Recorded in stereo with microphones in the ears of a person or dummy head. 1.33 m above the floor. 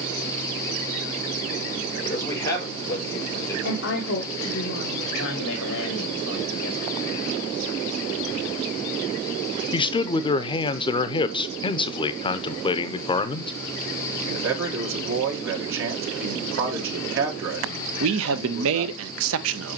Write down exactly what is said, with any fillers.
Because we haven't put it. And I hope to be one. Trying to make He stood with her hands in her hips, pensively contemplating the garment. If ever there was a boy who had a chance to be the prodigy of cab driving. We have been made an exception of.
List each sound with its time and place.
2.0 s a man speaking: 20° left (ahead or behind), 5.5 m
3.6 s a woman speaking: 65° left (ahead or behind), 1.3 m
5.1 s a man speaking: 70° left (ahead or behind), 2 m
9.7 s a man speaking: 25° left (ahead or behind), 0.6 m
14.3 s a man speaking: 70° right (ahead or behind), 1.5 m
18.0 s a man speaking: 75° right (ahead or behind), 0.8 m